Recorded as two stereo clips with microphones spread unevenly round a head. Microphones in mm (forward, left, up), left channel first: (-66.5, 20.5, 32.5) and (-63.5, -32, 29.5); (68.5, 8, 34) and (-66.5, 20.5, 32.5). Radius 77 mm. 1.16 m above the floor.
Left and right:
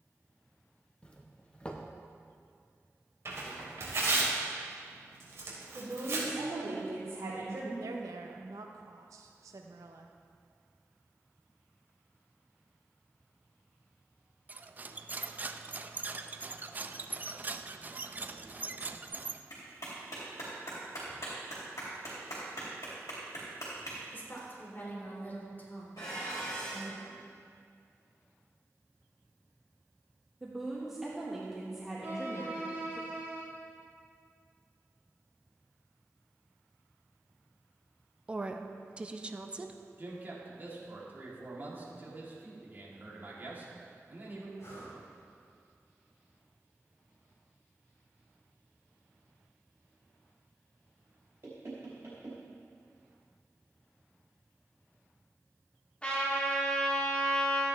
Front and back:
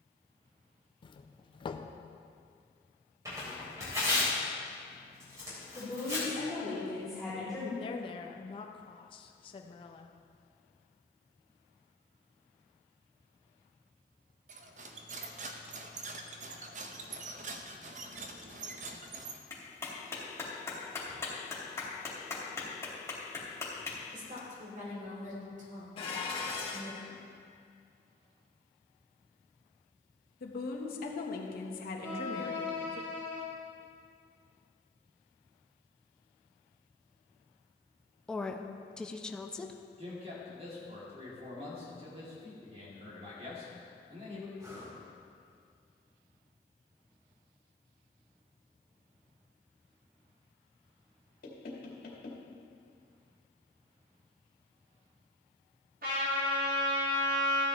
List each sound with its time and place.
1.0 s a doorbell: 25° left, 0.7 m
3.2 s tearing paper: 115° right, 3.5 m
5.7 s a woman speaking: 95° right, 3 m
7.8 s a woman speaking: 60° right, 0.9 m
14.5 s cutlery clinking: 145° right, 0.6 m
19.5 s a clap: 65° left, 2.5 m
24.1 s a woman speaking: 145° left, 3.5 m
26.0 s dishes clattering: 45° left, 2.5 m
30.4 s a woman speaking: straight ahead, 1.6 m
32.0 s a violin: 125° right, 3.5 m
38.3 s a woman speaking: 85° right, 0.6 m
40.0 s a man speaking: 135° right, 3 m
44.6 s breathing: 115° left, 4 m
51.4 s knocking: 30° right, 2.5 m
56.0 s a trumpet: 160° left, 4 m